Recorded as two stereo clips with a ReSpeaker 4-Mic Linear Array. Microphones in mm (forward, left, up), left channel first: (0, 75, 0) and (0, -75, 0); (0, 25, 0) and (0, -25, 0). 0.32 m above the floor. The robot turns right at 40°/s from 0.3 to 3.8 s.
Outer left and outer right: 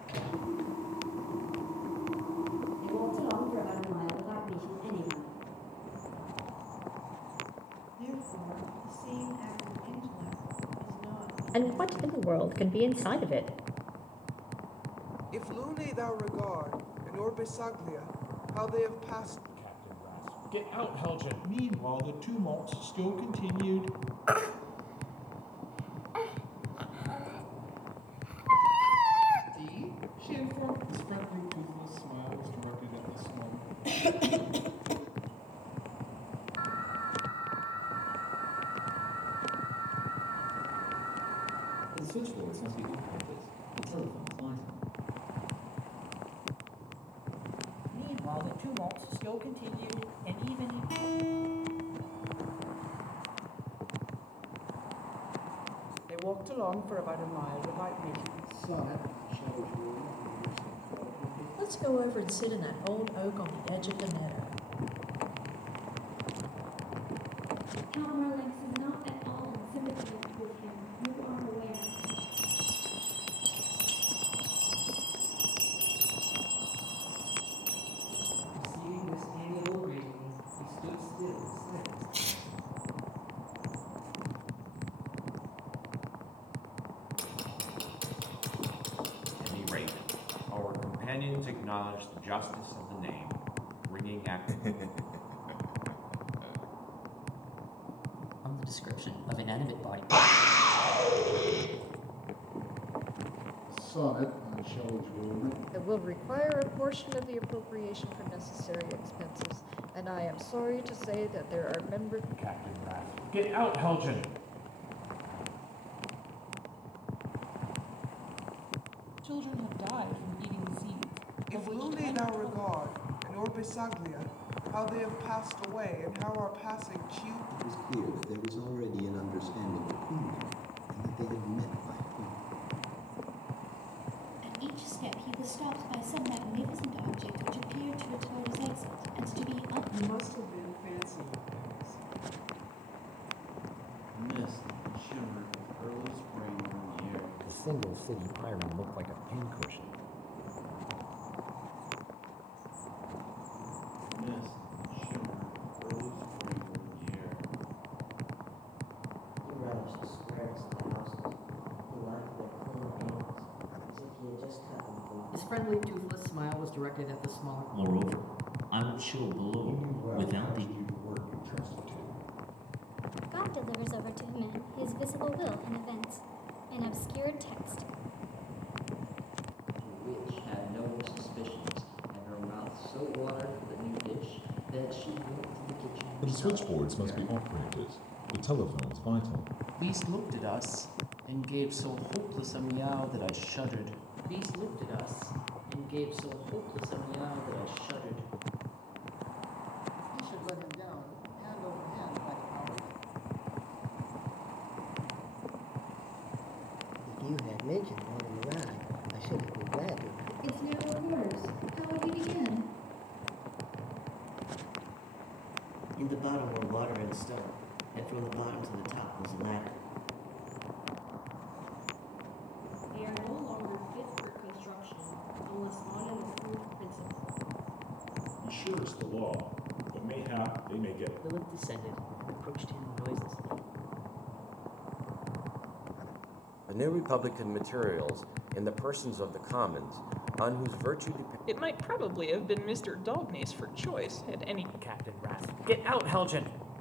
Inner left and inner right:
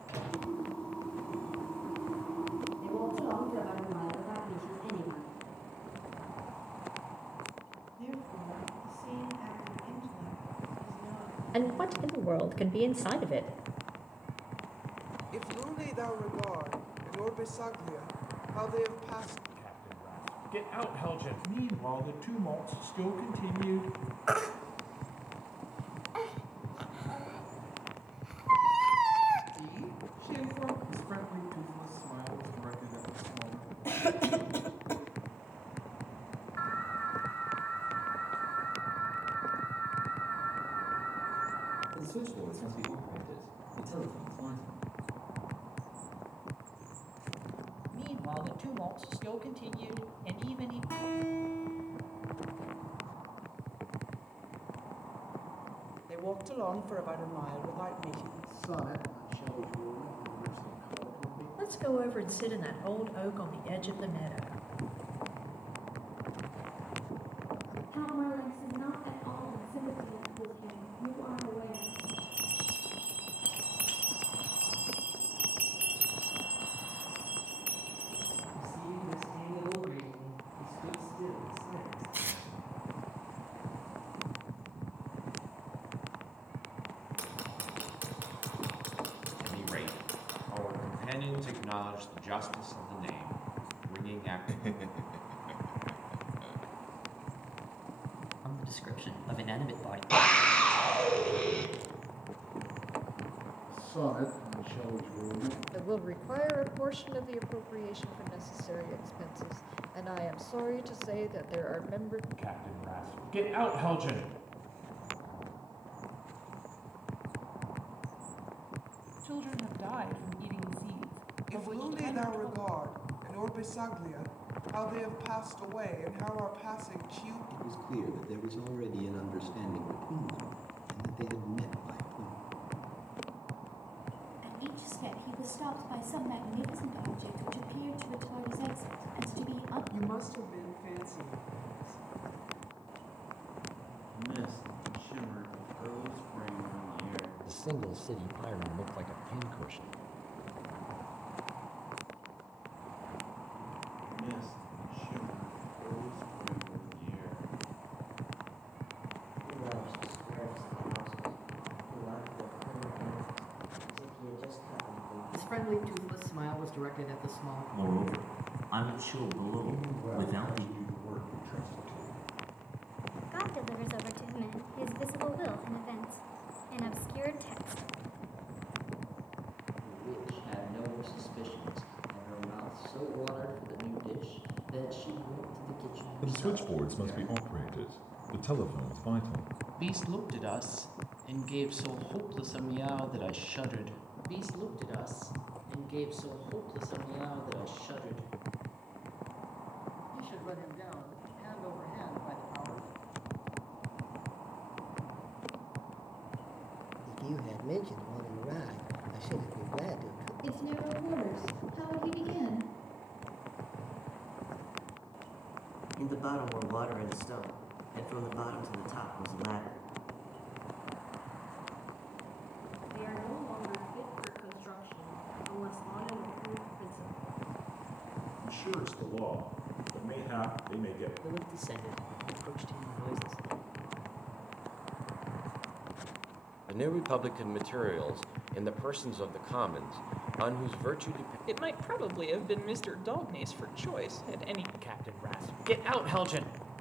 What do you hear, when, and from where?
0.1 s a microwave: 75° right (ahead or behind), 5 m
2.8 s a woman speaking: 50° right, 7.5 m; by 5.3 s 10° right, 7.5 m
8.0 s a woman speaking: centre (ahead or behind), 8 m
11.5 s a woman speaking: 10° left (ahead or behind), 0.9 m
15.3 s a woman speaking: centre (ahead or behind), 1.1 m
19.5 s a man speaking: 40° left (ahead or behind), 1.1 m
21.4 s a man speaking: 50° left (ahead or behind), 2 m
24.3 s a baby crying: 10° right (ahead or behind), 1.0 m
29.5 s a woman speaking: 65° left (ahead or behind), 3 m
30.9 s a man speaking: 60° right (ahead or behind), 2 m
33.9 s a cough: 55° left (ahead or behind), 1.4 m
36.6 s an alarm: 35° left (ahead or behind), 2.5 m
42.0 s a man speaking: 50° right (ahead or behind), 8 m
47.9 s a man speaking: 15° right (ahead or behind), 2 m
50.9 s a guitar: 55° left (ahead or behind), 4 m
56.1 s a woman speaking: 10° right (ahead or behind), 1.5 m
58.4 s a man speaking: 70° left (ahead or behind), 4.5 m
61.6 s a woman speaking: 30° left (ahead or behind), 1.7 m
67.9 s a woman speaking: 65° left (ahead or behind), 4 m
71.7 s a bell: 30° right (ahead or behind), 1.6 m
78.5 s a man speaking: 40° right (ahead or behind), 9.5 m
82.1 s tearing paper: 45° right (ahead or behind), 1.7 m
87.2 s ticking: 35° right (ahead or behind), 3.5 m
89.4 s a man speaking: 10° left (ahead or behind), 3 m
94.5 s laughter: 20° left (ahead or behind), 1.5 m
98.4 s a man speaking: 25° left (ahead or behind), 1.9 m
100.1 s a scream: 20° left (ahead or behind), 3 m
103.7 s a man speaking: 30° left (ahead or behind), 5 m
105.7 s a woman speaking: centre (ahead or behind), 0.9 m
112.3 s a man speaking: 15° right (ahead or behind), 1.9 m
119.2 s a woman speaking: 35° right (ahead or behind), 2 m
121.5 s a woman speaking: 5° right (ahead or behind), 1.9 m
127.5 s a man speaking: 25° left (ahead or behind), 4 m
134.4 s a woman speaking: 50° right (ahead or behind), 3 m
139.9 s a woman speaking: 50° left (ahead or behind), 3.5 m
144.1 s a man speaking: 30° right (ahead or behind), 5.5 m
147.5 s a man speaking: 15° right (ahead or behind), 0.9 m
154.0 s a man speaking: 10° left (ahead or behind), 6.5 m
159.4 s a man speaking: 25° right (ahead or behind), 7.5 m
165.3 s a man speaking: 35° left (ahead or behind), 3 m
167.7 s a man speaking: 65° right (ahead or behind), 2.5 m
169.7 s a man speaking: 35° right (ahead or behind), 7 m
173.3 s a woman speaking: 35° left (ahead or behind), 1.1 m
176.9 s a thud: 40° right (ahead or behind), 6.5 m
179.8 s a man speaking: 5° left (ahead or behind), 4 m
186.2 s a man speaking: 35° left (ahead or behind), 1.3 m
189.8 s a woman speaking: 20° right (ahead or behind), 1.8 m
194.3 s a woman speaking: 10° right (ahead or behind), 5.5 m
200.1 s a man speaking: 30° left (ahead or behind), 2.5 m
207.1 s a man speaking: 10° left (ahead or behind), 1.0 m
210.4 s a woman speaking: 80° left, 6.5 m
216.0 s a man speaking: 60° left (ahead or behind), 3 m
222.9 s a woman speaking: 45° left (ahead or behind), 4 m
228.4 s a man speaking: 70° left (ahead or behind), 4.5 m
231.2 s a man speaking: 10° right (ahead or behind), 1.1 m
236.7 s a man speaking: 20° right (ahead or behind), 0.9 m
241.5 s a woman speaking: centre (ahead or behind), 0.9 m
244.7 s a man speaking: 15° right (ahead or behind), 1.0 m